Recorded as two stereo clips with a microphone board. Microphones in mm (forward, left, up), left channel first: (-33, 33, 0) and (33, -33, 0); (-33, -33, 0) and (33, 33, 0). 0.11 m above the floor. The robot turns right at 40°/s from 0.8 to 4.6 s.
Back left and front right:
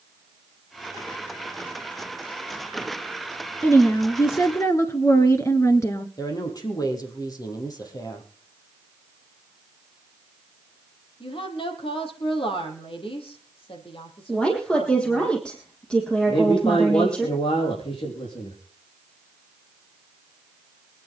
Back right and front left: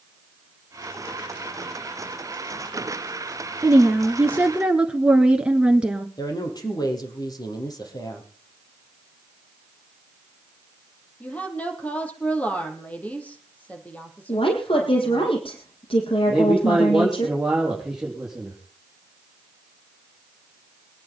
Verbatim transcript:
Anyhow, he said that I looked worried and run down. There are no two ways of reasoning in this affair. You have no cause for alarm, ladies, said the officer. Whitefoot is right, declared Old Mother Nature. Every time once in a while a patient listener.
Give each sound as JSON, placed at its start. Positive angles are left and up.
{"t": 3.6, "sound": "a woman speaking", "azimuth_deg": 75, "distance_m": 1.5}
{"t": 6.2, "sound": "a woman speaking", "azimuth_deg": -175, "distance_m": 4.5}
{"t": 11.2, "sound": "a woman speaking", "azimuth_deg": 150, "distance_m": 4.0}
{"t": 14.3, "sound": "a woman speaking", "azimuth_deg": -145, "distance_m": 3.5}
{"t": 16.3, "sound": "a man speaking", "azimuth_deg": 130, "distance_m": 4.5}